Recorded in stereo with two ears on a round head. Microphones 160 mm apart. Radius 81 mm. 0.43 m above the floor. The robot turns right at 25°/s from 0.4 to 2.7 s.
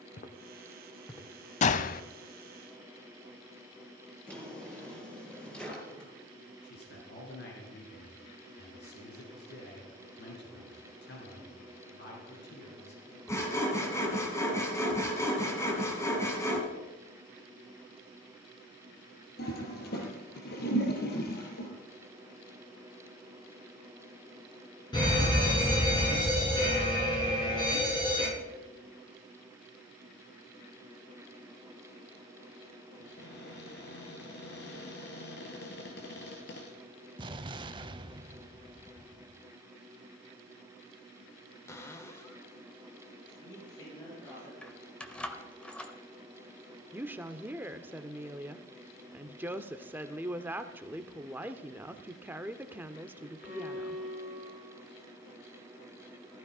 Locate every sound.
0.2 s footsteps: 50° left (ahead or behind), 1.6 m; by 1.3 s 10° left (ahead or behind), 2.5 m
1.6 s a gunshot: 40° left (ahead or behind), 0.7 m; by 2.0 s 50° left (ahead or behind), 0.7 m
4.3 s a drawer: 5° left (ahead or behind), 5.5 m
6.6 s a man speaking: 60° left (ahead or behind), 5 m
13.3 s sawing: 15° left (ahead or behind), 3.5 m
19.4 s a toilet flushing: 55° left (ahead or behind), 4 m
24.9 s a fire alarm: 25° left (ahead or behind), 8.5 m
33.0 s a cupboard door: 65° left (ahead or behind), 4 m
37.2 s an explosion: 25° right (ahead or behind), 0.6 m
41.7 s a cupboard door: 15° left (ahead or behind), 1.8 m
43.3 s a man speaking: 25° left (ahead or behind), 9 m
44.6 s keys jangling: 5° left (ahead or behind), 1.3 m
46.9 s a woman speaking: 10° right (ahead or behind), 0.8 m
53.4 s a violin: 55° left (ahead or behind), 4 m